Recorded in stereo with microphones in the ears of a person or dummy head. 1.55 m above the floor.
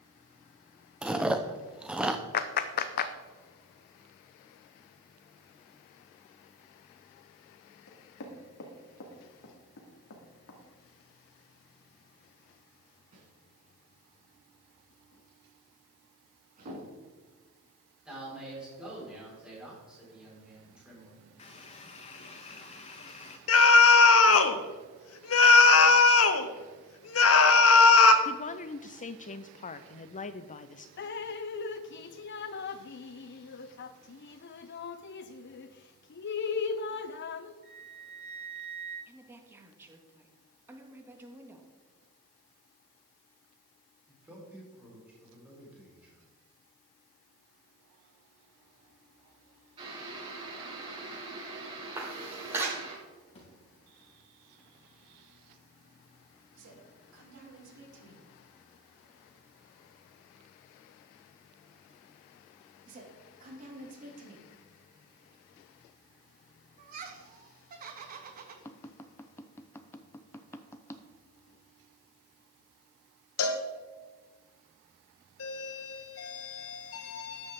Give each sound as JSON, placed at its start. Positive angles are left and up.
{"t": 1.0, "sound": "chewing", "side_deg": -5, "distance_m": 0.7}
{"t": 2.3, "sound": "a clap", "side_deg": 55, "distance_m": 0.7}
{"t": 7.9, "sound": "knocking", "side_deg": 65, "distance_m": 2.0}
{"t": 13.1, "sound": "a whoosh", "side_deg": -45, "distance_m": 3.5}
{"t": 18.1, "sound": "a man speaking", "side_deg": -5, "distance_m": 5.0}
{"t": 21.4, "sound": "a running tap", "side_deg": 35, "distance_m": 1.1}
{"t": 23.5, "sound": "a scream", "side_deg": 70, "distance_m": 1.0}
{"t": 28.2, "sound": "a woman speaking", "side_deg": 40, "distance_m": 0.7}
{"t": 31.0, "sound": "dripping", "side_deg": 55, "distance_m": 0.6}
{"t": 37.6, "sound": "a flute", "side_deg": -55, "distance_m": 4.0}
{"t": 39.1, "sound": "a woman speaking", "side_deg": -10, "distance_m": 1.7}
{"t": 44.1, "sound": "a man speaking", "side_deg": -5, "distance_m": 4.5}
{"t": 49.8, "sound": "boiling", "side_deg": -30, "distance_m": 3.5}
{"t": 52.0, "sound": "footsteps", "side_deg": -15, "distance_m": 3.5}
{"t": 53.4, "sound": "a thud", "side_deg": 35, "distance_m": 2.5}
{"t": 56.5, "sound": "a woman speaking", "side_deg": -70, "distance_m": 4.5}
{"t": 62.9, "sound": "a woman speaking", "side_deg": -40, "distance_m": 2.5}
{"t": 66.8, "sound": "laughter", "side_deg": -45, "distance_m": 1.8}
{"t": 68.7, "sound": "tapping", "side_deg": 15, "distance_m": 0.7}
{"t": 73.4, "sound": "a cowbell", "side_deg": 80, "distance_m": 1.3}
{"t": 75.4, "sound": "a doorbell", "side_deg": 75, "distance_m": 2.0}